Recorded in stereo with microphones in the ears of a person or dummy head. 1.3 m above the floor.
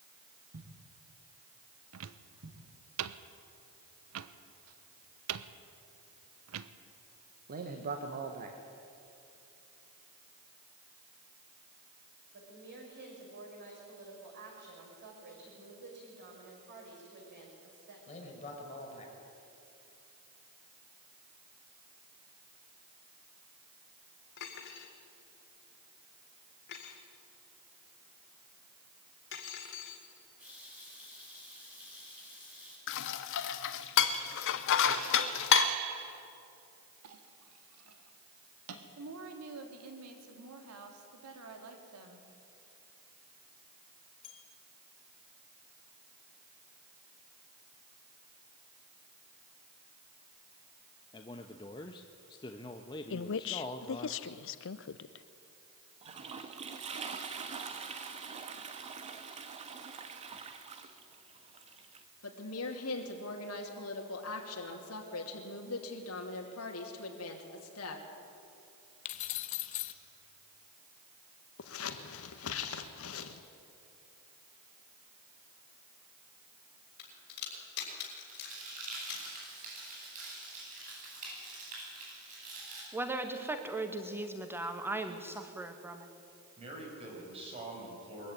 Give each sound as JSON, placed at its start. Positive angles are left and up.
{"t": 0.5, "sound": "a thud", "side_deg": -45, "distance_m": 3.5}
{"t": 1.9, "sound": "a cupboard door", "side_deg": -70, "distance_m": 0.8}
{"t": 7.5, "sound": "a man speaking", "side_deg": -45, "distance_m": 1.4}
{"t": 12.3, "sound": "a woman speaking", "side_deg": -55, "distance_m": 6.0}
{"t": 18.1, "sound": "a man speaking", "side_deg": 40, "distance_m": 5.5}
{"t": 24.4, "sound": "cutlery clinking", "side_deg": 60, "distance_m": 2.0}
{"t": 30.4, "sound": "a running tap", "side_deg": -5, "distance_m": 7.5}
{"t": 32.9, "sound": "dishes clattering", "side_deg": 60, "distance_m": 0.8}
{"t": 37.0, "sound": "a clink", "side_deg": -80, "distance_m": 1.7}
{"t": 39.0, "sound": "a woman speaking", "side_deg": -80, "distance_m": 3.0}
{"t": 44.2, "sound": "a bell", "side_deg": 40, "distance_m": 1.3}
{"t": 51.1, "sound": "a man speaking", "side_deg": 25, "distance_m": 1.0}
{"t": 53.1, "sound": "a woman speaking", "side_deg": 65, "distance_m": 0.8}
{"t": 56.0, "sound": "a toilet flushing", "side_deg": -30, "distance_m": 0.9}
{"t": 62.2, "sound": "a woman speaking", "side_deg": 80, "distance_m": 2.5}
{"t": 69.0, "sound": "keys jangling", "side_deg": 40, "distance_m": 0.8}
{"t": 71.6, "sound": "scissors", "side_deg": 75, "distance_m": 1.3}
{"t": 77.0, "sound": "a crack", "side_deg": 60, "distance_m": 5.5}
{"t": 78.3, "sound": "a crack", "side_deg": -40, "distance_m": 10.0}
{"t": 82.9, "sound": "a woman speaking", "side_deg": -10, "distance_m": 1.7}
{"t": 86.6, "sound": "a man speaking", "side_deg": -30, "distance_m": 5.5}